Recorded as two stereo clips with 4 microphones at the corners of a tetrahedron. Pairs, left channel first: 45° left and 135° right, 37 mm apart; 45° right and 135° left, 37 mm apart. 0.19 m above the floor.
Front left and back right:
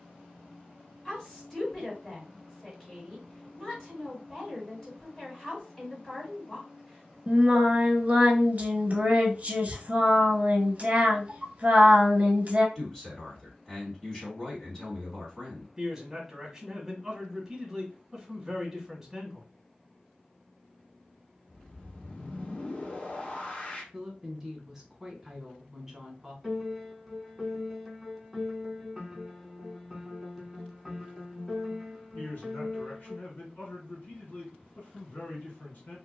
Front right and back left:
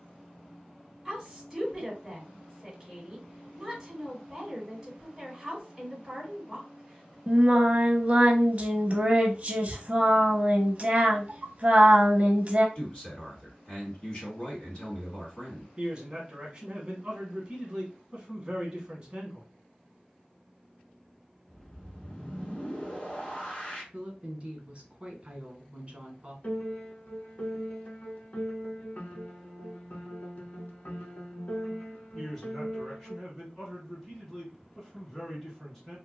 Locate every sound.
1.1 s a woman speaking: 75° left, 1.6 m
7.3 s singing: 175° right, 0.7 m
12.8 s a man speaking: 25° right, 1.9 m
15.8 s a man speaking: 165° left, 1.3 m
21.5 s a whoosh: straight ahead, 1.0 m
23.9 s a woman speaking: 160° left, 1.3 m
26.4 s a piano: 50° right, 0.8 m
32.1 s a man speaking: 40° left, 1.9 m